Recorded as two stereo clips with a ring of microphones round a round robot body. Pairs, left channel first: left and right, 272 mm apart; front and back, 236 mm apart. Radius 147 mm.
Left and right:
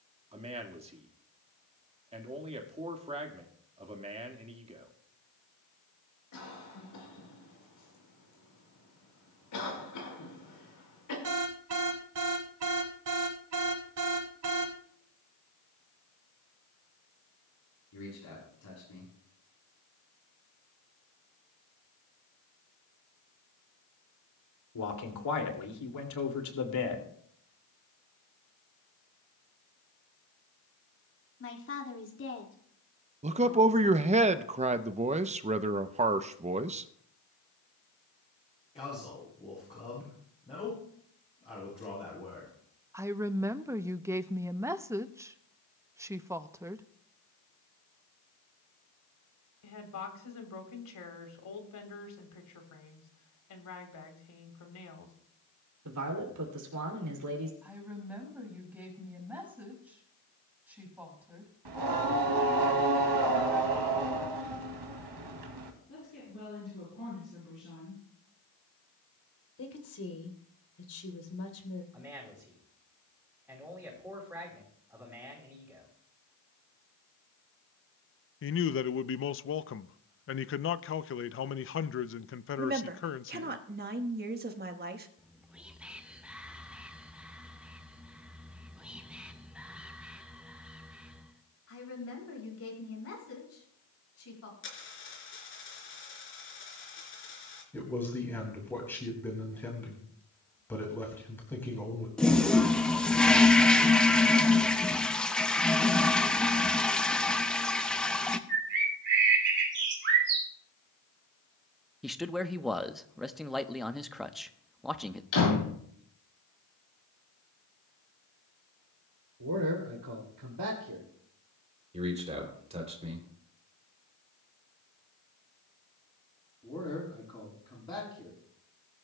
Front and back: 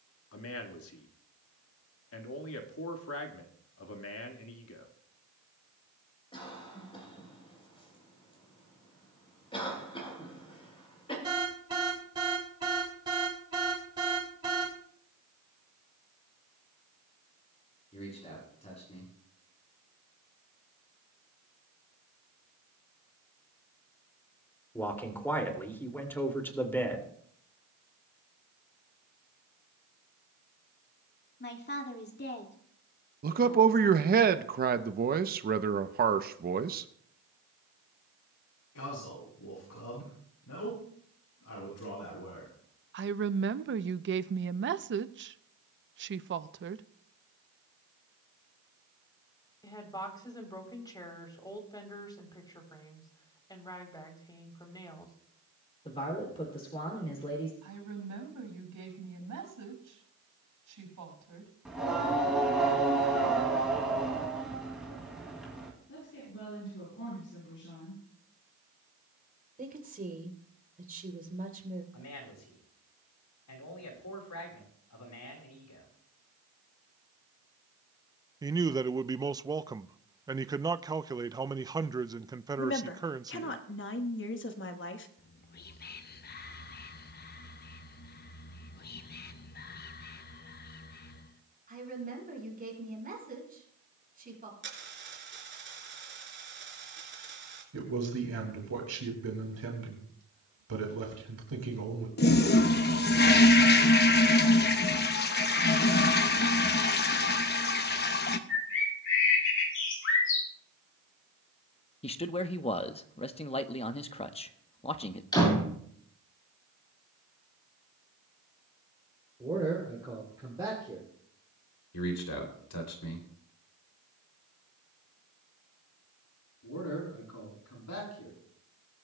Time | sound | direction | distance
0.3 | a man speaking | 20° right | 1.6 m
6.3 | a cough | 70° left | 9 m
11.2 | an alarm | 105° right | 5 m
17.9 | a man speaking | 65° left | 8 m
24.8 | a man speaking | 80° left | 2 m
31.4 | a man speaking | 45° left | 2 m
33.2 | a man speaking | 145° right | 0.6 m
38.8 | a man speaking | 20° left | 7.5 m
42.9 | a woman speaking | 165° right | 0.6 m
49.6 | a woman speaking | 75° left | 3 m
55.9 | a man speaking | 70° right | 2.5 m
57.6 | a woman speaking | 175° right | 6 m
61.6 | singing | 90° right | 2.5 m
65.9 | a woman speaking | 40° left | 9.5 m
69.6 | a woman speaking | 125° left | 3 m
71.9 | a man speaking | 5° right | 5.5 m
78.4 | a man speaking | 110° left | 0.6 m
82.6 | a woman speaking | 35° right | 1.3 m
85.2 | whispering | 5° right | 0.6 m
91.7 | a woman speaking | 125° left | 6 m
94.6 | a dropped coin | 140° left | 4 m
97.7 | a man speaking | 170° left | 3.5 m
102.2 | a toilet flushing | 5° left | 0.9 m
108.5 | a bird | 40° right | 2.5 m
112.0 | a man speaking | straight ahead | 0.8 m
115.3 | a door slam | 75° left | 7.5 m
119.4 | a man speaking | 105° right | 3 m
121.9 | a man speaking | 20° right | 3 m
126.6 | a man speaking | 15° left | 8 m